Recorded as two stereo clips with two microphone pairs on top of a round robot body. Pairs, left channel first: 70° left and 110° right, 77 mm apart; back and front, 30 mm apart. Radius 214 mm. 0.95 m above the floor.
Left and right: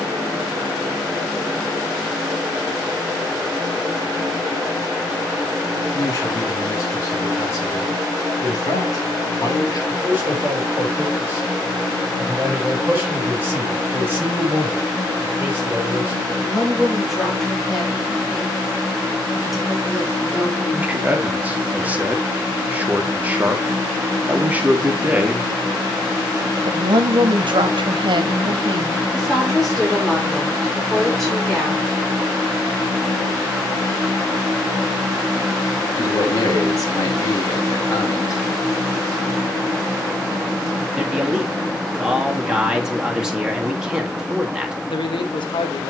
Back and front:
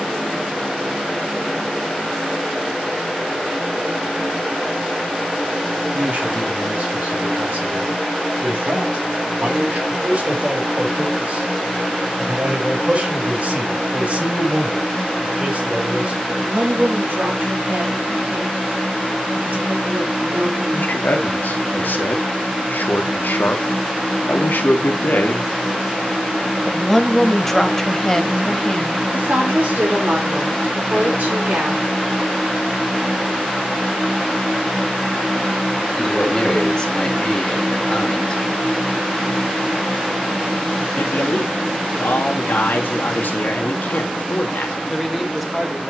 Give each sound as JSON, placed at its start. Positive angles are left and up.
{"t": 5.9, "sound": "a man speaking", "azimuth_deg": 20, "distance_m": 2.0}
{"t": 8.4, "sound": "a man speaking", "azimuth_deg": 30, "distance_m": 3.5}
{"t": 9.9, "sound": "a man speaking", "azimuth_deg": -40, "distance_m": 4.0}
{"t": 16.3, "sound": "a woman speaking", "azimuth_deg": -20, "distance_m": 3.5}
{"t": 20.7, "sound": "a man speaking", "azimuth_deg": 180, "distance_m": 1.8}
{"t": 26.6, "sound": "a woman speaking", "azimuth_deg": -105, "distance_m": 1.5}
{"t": 29.1, "sound": "a woman speaking", "azimuth_deg": -15, "distance_m": 4.5}
{"t": 35.9, "sound": "a man speaking", "azimuth_deg": 115, "distance_m": 3.5}
{"t": 41.0, "sound": "a man speaking", "azimuth_deg": 170, "distance_m": 2.0}
{"t": 44.9, "sound": "a man speaking", "azimuth_deg": 85, "distance_m": 1.5}